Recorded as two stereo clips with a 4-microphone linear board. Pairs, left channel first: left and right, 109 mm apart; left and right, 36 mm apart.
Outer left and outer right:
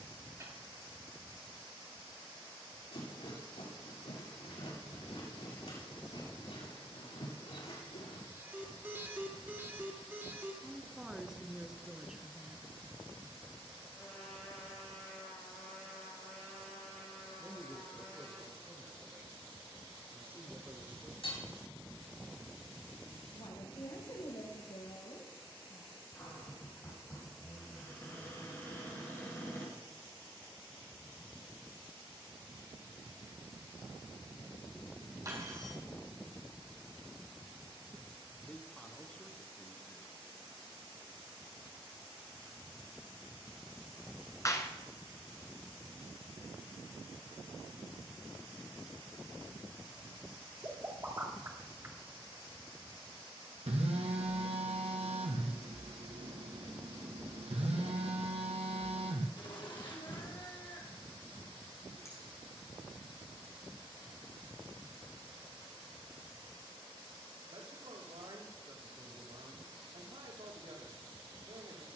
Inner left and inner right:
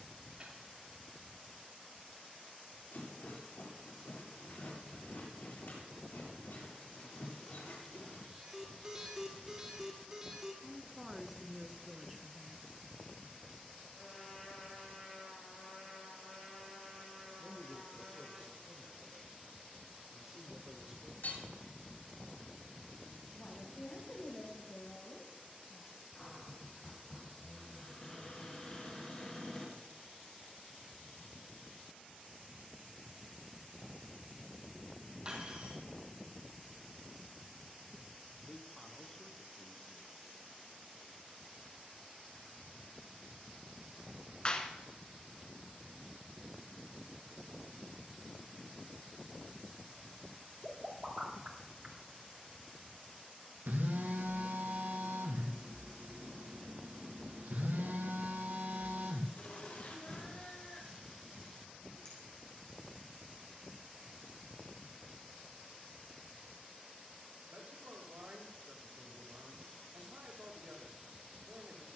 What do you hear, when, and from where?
0.4 s a snare drum: 30° right (ahead or behind), 7.5 m
2.9 s a rattle: 75° left (ahead or behind), 7.5 m
8.3 s an alarm: 20° right (ahead or behind), 2.5 m
10.6 s a woman speaking: 5° right (ahead or behind), 1.2 m
13.9 s a trumpet: 25° left (ahead or behind), 6 m
17.4 s a man speaking: 20° right (ahead or behind), 3 m
21.2 s hammering: 65° left (ahead or behind), 6 m
23.3 s a woman speaking: 60° left (ahead or behind), 5.5 m
26.1 s a cupboard door: 30° left (ahead or behind), 5 m
35.2 s cutlery clinking: 30° right (ahead or behind), 3 m
38.5 s a man speaking: 10° left (ahead or behind), 1.3 m
44.5 s a clap: 30° left (ahead or behind), 1.4 m
50.6 s a pop: 25° right (ahead or behind), 2 m
53.7 s a phone buzzing: 80° right, 1.3 m
59.4 s laughter: 50° left (ahead or behind), 4 m
62.0 s a finger snap: 30° left (ahead or behind), 5 m
67.5 s a man speaking: 70° right (ahead or behind), 4.5 m